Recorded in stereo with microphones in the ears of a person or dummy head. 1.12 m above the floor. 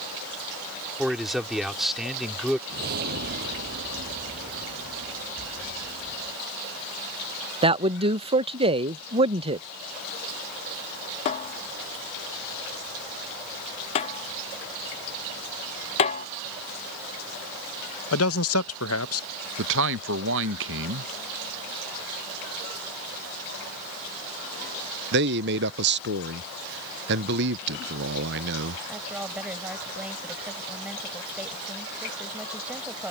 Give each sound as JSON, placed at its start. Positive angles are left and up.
{"t": 1.0, "sound": "a man speaking", "side_deg": 0}
{"t": 2.7, "sound": "a whoosh", "side_deg": -55}
{"t": 7.6, "sound": "a man speaking", "side_deg": -30}
{"t": 11.2, "sound": "a cupboard door", "side_deg": 35}
{"t": 18.1, "sound": "a man speaking", "side_deg": 70}
{"t": 19.6, "sound": "a man speaking", "side_deg": -65}
{"t": 25.1, "sound": "a man speaking", "side_deg": -55}
{"t": 28.9, "sound": "a woman speaking", "side_deg": -10}